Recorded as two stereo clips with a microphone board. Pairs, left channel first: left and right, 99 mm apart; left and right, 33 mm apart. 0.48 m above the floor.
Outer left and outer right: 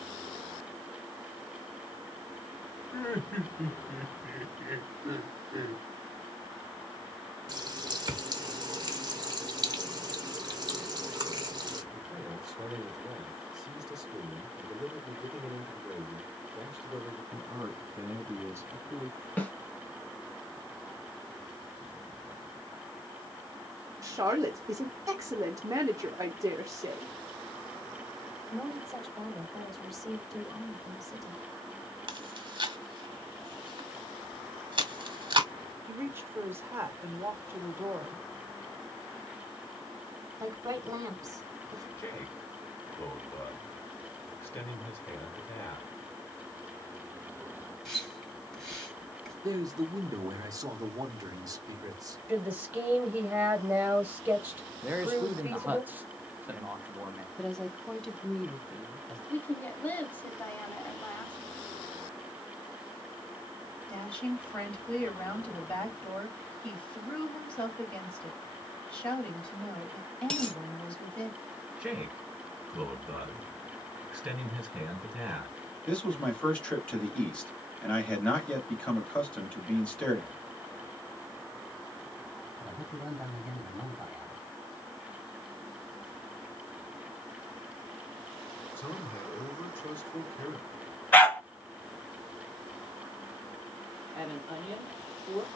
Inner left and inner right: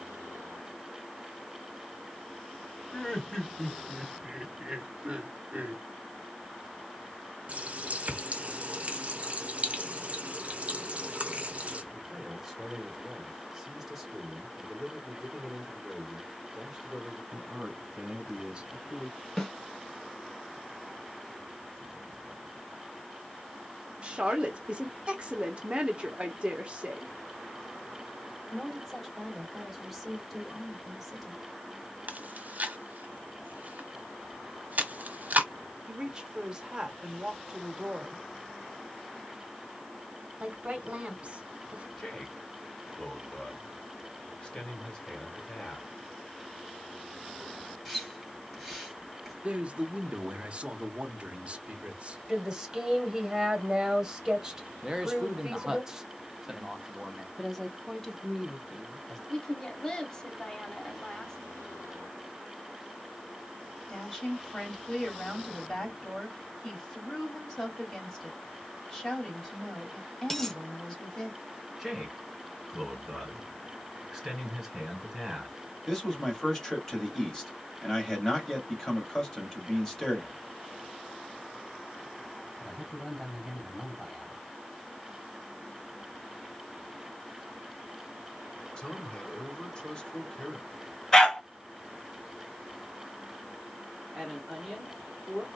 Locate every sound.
2.9 s laughter: 25° left (ahead or behind), 1.3 m; by 5.8 s 50° right (ahead or behind), 1.2 m
7.5 s a running tap: 45° right (ahead or behind), 0.8 m
11.9 s a man speaking: 5° right (ahead or behind), 2 m
17.3 s a man speaking: 25° right (ahead or behind), 1.8 m
19.4 s a snare drum: 15° left (ahead or behind), 1.3 m
24.0 s a woman speaking: 35° right (ahead or behind), 0.9 m
28.5 s a woman speaking: centre (ahead or behind), 2 m
32.1 s chewing: 55° right (ahead or behind), 1.3 m
35.9 s a woman speaking: 25° right (ahead or behind), 1.1 m
40.4 s a woman speaking: 40° right (ahead or behind), 1.7 m
42.0 s a man speaking: 25° left (ahead or behind), 2.0 m
47.9 s a splash: 5° left (ahead or behind), 3 m
49.4 s a man speaking: 40° right (ahead or behind), 0.9 m
52.3 s a woman speaking: 15° right (ahead or behind), 1.9 m
54.8 s a man speaking: 20° right (ahead or behind), 0.8 m
57.4 s a woman speaking: 5° left (ahead or behind), 0.9 m
59.3 s a woman speaking: 20° left (ahead or behind), 1.4 m
63.9 s a woman speaking: 15° left (ahead or behind), 2.5 m
70.3 s a dropped coin: 10° left (ahead or behind), 1.3 m
71.8 s a man speaking: 10° right (ahead or behind), 3 m
75.9 s a man speaking: 10° left (ahead or behind), 2 m
82.6 s a man speaking: centre (ahead or behind), 3 m
88.8 s a man speaking: 25° left (ahead or behind), 1.8 m
91.1 s a dog barking: 20° left (ahead or behind), 1.3 m
94.1 s a woman speaking: 10° right (ahead or behind), 1.7 m